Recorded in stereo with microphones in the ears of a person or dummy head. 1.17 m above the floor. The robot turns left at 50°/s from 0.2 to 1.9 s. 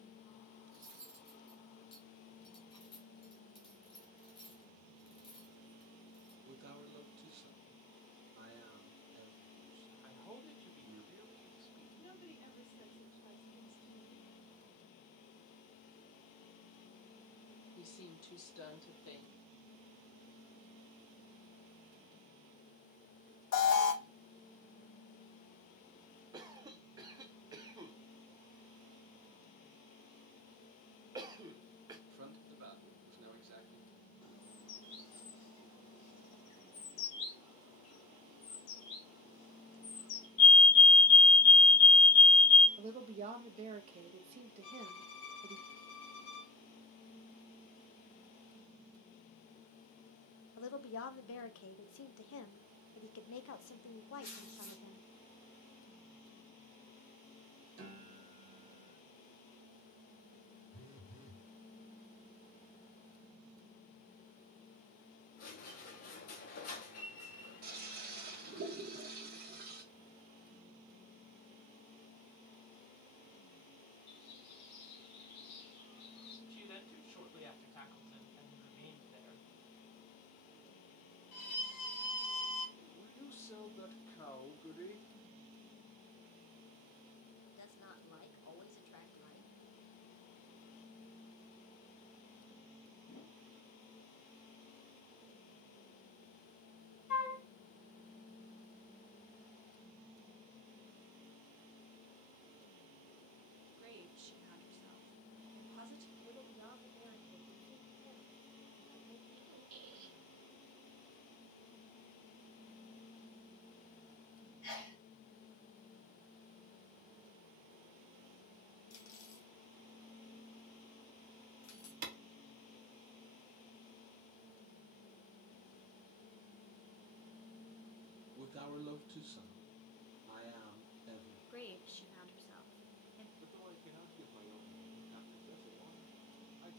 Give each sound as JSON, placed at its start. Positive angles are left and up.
{"t": 0.7, "sound": "cutlery clinking", "side_deg": -25, "distance_m": 0.7}
{"t": 6.4, "sound": "a man speaking", "side_deg": -55, "distance_m": 0.7}
{"t": 10.0, "sound": "a man speaking", "side_deg": 0, "distance_m": 0.9}
{"t": 12.0, "sound": "a woman speaking", "side_deg": 40, "distance_m": 1.4}
{"t": 17.8, "sound": "a woman speaking", "side_deg": 65, "distance_m": 1.1}
{"t": 23.5, "sound": "an alarm", "side_deg": 60, "distance_m": 0.7}
{"t": 26.3, "sound": "a cough", "side_deg": -20, "distance_m": 0.7}
{"t": 32.1, "sound": "a man speaking", "side_deg": -60, "distance_m": 0.9}
{"t": 34.2, "sound": "a bird", "side_deg": 75, "distance_m": 1.4}
{"t": 40.4, "sound": "a fire alarm", "side_deg": 45, "distance_m": 2.0}
{"t": 42.8, "sound": "a woman speaking", "side_deg": -35, "distance_m": 0.7}
{"t": 44.6, "sound": "a violin", "side_deg": 75, "distance_m": 1.2}
{"t": 50.6, "sound": "a woman speaking", "side_deg": 65, "distance_m": 0.5}
{"t": 54.2, "sound": "tearing paper", "side_deg": 50, "distance_m": 1.8}
{"t": 57.8, "sound": "a piano", "side_deg": -55, "distance_m": 1.0}
{"t": 60.7, "sound": "a phone buzzing", "side_deg": 55, "distance_m": 1.9}
{"t": 65.4, "sound": "a squeak", "side_deg": 45, "distance_m": 0.7}
{"t": 67.6, "sound": "a toilet flushing", "side_deg": -45, "distance_m": 1.0}
{"t": 74.1, "sound": "a bird", "side_deg": 65, "distance_m": 2.0}
{"t": 76.5, "sound": "a woman speaking", "side_deg": 25, "distance_m": 1.7}
{"t": 81.3, "sound": "a violin", "side_deg": 65, "distance_m": 2.0}
{"t": 82.8, "sound": "a man speaking", "side_deg": 15, "distance_m": 0.7}
{"t": 87.6, "sound": "a woman speaking", "side_deg": 80, "distance_m": 0.7}
{"t": 93.0, "sound": "a whoosh", "side_deg": 45, "distance_m": 1.0}
{"t": 97.1, "sound": "a flute", "side_deg": 45, "distance_m": 1.7}
{"t": 103.8, "sound": "a woman speaking", "side_deg": -50, "distance_m": 0.7}
{"t": 106.2, "sound": "a woman speaking", "side_deg": -15, "distance_m": 1.6}
{"t": 109.3, "sound": "a squeak", "side_deg": -80, "distance_m": 0.6}
{"t": 114.6, "sound": "a sneeze", "side_deg": 80, "distance_m": 1.6}
{"t": 118.9, "sound": "cutlery clinking", "side_deg": 75, "distance_m": 1.1}
{"t": 122.0, "sound": "a clap", "side_deg": -40, "distance_m": 0.6}
{"t": 128.3, "sound": "a man speaking", "side_deg": -25, "distance_m": 0.6}
{"t": 131.5, "sound": "a woman speaking", "side_deg": 10, "distance_m": 0.6}
{"t": 133.4, "sound": "a man speaking", "side_deg": -25, "distance_m": 0.7}